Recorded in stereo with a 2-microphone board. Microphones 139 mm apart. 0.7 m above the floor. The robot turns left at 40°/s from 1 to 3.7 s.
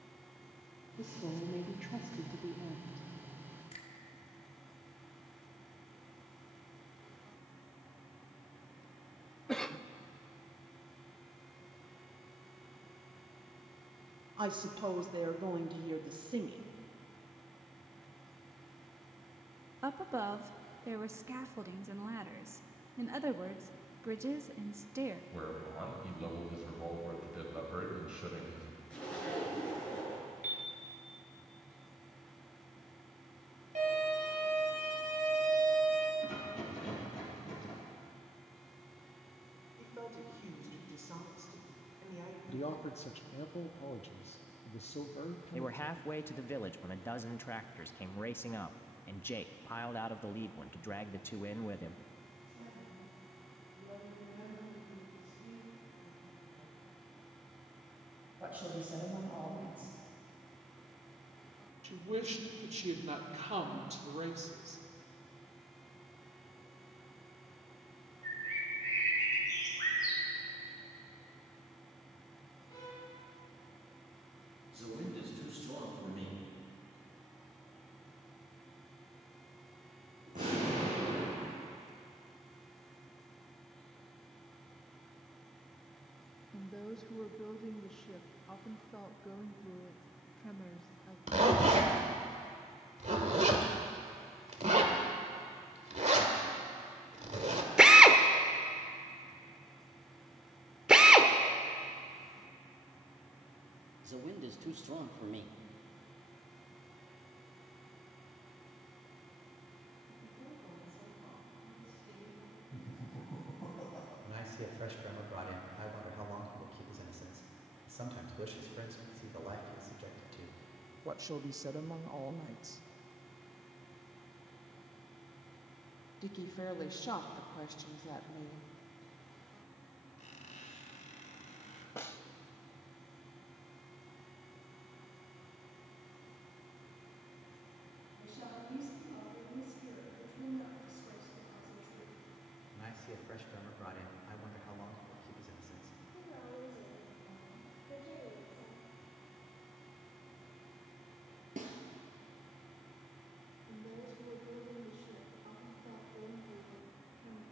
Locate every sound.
1.0 s a woman speaking: 30° left, 1.1 m; by 3.1 s 55° right, 1.1 m
3.7 s a finger snap: 55° left (ahead or behind), 1.7 m
9.5 s a cough: 5° left (ahead or behind), 0.6 m
14.4 s a woman speaking: 35° right (ahead or behind), 0.9 m
19.8 s a woman speaking: 20° right (ahead or behind), 0.6 m
25.3 s a man speaking: 10° right (ahead or behind), 4 m
28.9 s a zipper: 10° left (ahead or behind), 4.5 m
30.4 s a piano: 80° right, 3 m
33.8 s a violin: 65° right (ahead or behind), 5 m
36.2 s a rattle: 5° left (ahead or behind), 5.5 m
39.8 s a woman speaking: 20° right (ahead or behind), 3 m
42.5 s a man speaking: 55° left (ahead or behind), 0.7 m
45.5 s a man speaking: 15° left (ahead or behind), 0.6 m
52.4 s a woman speaking: 70° right (ahead or behind), 7.5 m
58.4 s a woman speaking: 10° right (ahead or behind), 5.5 m
61.8 s a woman speaking: 60° right (ahead or behind), 1.7 m
68.2 s a bird: 25° left (ahead or behind), 6 m
72.7 s a violin: 30° left (ahead or behind), 4 m
74.7 s a man speaking: 50° right (ahead or behind), 6 m
80.3 s an explosion: 70° right (ahead or behind), 8.5 m
86.5 s a woman speaking: 5° left (ahead or behind), 0.6 m
91.3 s a zipper: 65° right (ahead or behind), 1.7 m
97.8 s a drill: 5° right (ahead or behind), 0.9 m
104.0 s a man speaking: 65° right (ahead or behind), 1.1 m
110.1 s a woman speaking: 45° right (ahead or behind), 8 m
112.7 s laughter: 10° left (ahead or behind), 3.5 m
114.2 s a man speaking: 55° right (ahead or behind), 2.5 m
121.0 s a woman speaking: 25° right (ahead or behind), 0.6 m
126.2 s a woman speaking: 30° left (ahead or behind), 1.0 m
130.2 s a squeak: 80° left, 1.7 m
132.0 s a snare drum: 20° left (ahead or behind), 0.7 m
138.2 s a woman speaking: 85° right, 6 m
142.7 s a man speaking: 10° left (ahead or behind), 2.5 m
146.1 s a woman speaking: 30° left (ahead or behind), 2 m
151.6 s a snare drum: 75° right (ahead or behind), 3 m
153.7 s a woman speaking: 65° right (ahead or behind), 2.5 m